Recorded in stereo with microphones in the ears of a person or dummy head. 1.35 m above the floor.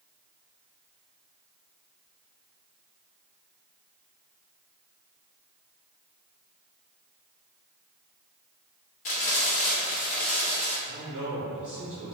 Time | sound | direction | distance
9.1 | frying | 35° left (ahead or behind) | 0.8 m
10.9 | a man speaking | 5° right (ahead or behind) | 2.0 m